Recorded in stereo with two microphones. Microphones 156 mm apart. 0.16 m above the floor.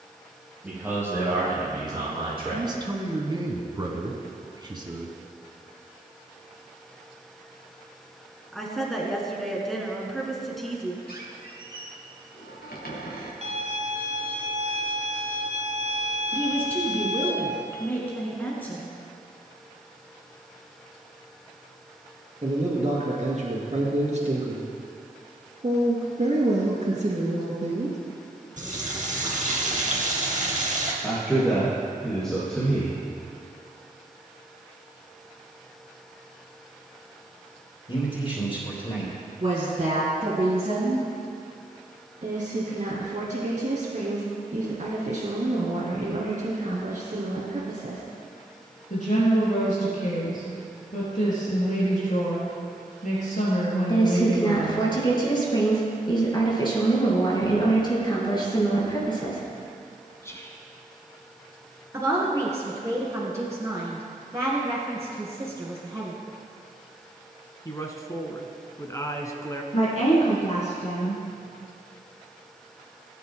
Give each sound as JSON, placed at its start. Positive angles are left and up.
{"t": 0.6, "sound": "a man speaking", "side_deg": -10, "distance_m": 4.5}
{"t": 2.5, "sound": "a man speaking", "side_deg": -30, "distance_m": 1.6}
{"t": 8.5, "sound": "a woman speaking", "side_deg": 0, "distance_m": 2.0}
{"t": 11.1, "sound": "a squeak", "side_deg": 85, "distance_m": 3.5}
{"t": 13.4, "sound": "a violin", "side_deg": -45, "distance_m": 1.2}
{"t": 16.3, "sound": "a woman speaking", "side_deg": 10, "distance_m": 1.7}
{"t": 22.4, "sound": "a man speaking", "side_deg": -50, "distance_m": 2.0}
{"t": 28.6, "sound": "a running tap", "side_deg": -55, "distance_m": 2.5}
{"t": 31.0, "sound": "a man speaking", "side_deg": 5, "distance_m": 3.0}
{"t": 37.9, "sound": "a man speaking", "side_deg": 30, "distance_m": 3.5}
{"t": 39.4, "sound": "a woman speaking", "side_deg": -40, "distance_m": 2.0}
{"t": 42.2, "sound": "a woman speaking", "side_deg": -50, "distance_m": 2.5}
{"t": 48.9, "sound": "a woman speaking", "side_deg": 55, "distance_m": 4.0}
{"t": 53.9, "sound": "a woman speaking", "side_deg": 30, "distance_m": 3.0}
{"t": 60.2, "sound": "whispering", "side_deg": 20, "distance_m": 1.0}
{"t": 61.9, "sound": "a woman speaking", "side_deg": -20, "distance_m": 2.0}
{"t": 67.7, "sound": "a man speaking", "side_deg": 20, "distance_m": 1.3}
{"t": 69.7, "sound": "a woman speaking", "side_deg": 45, "distance_m": 2.0}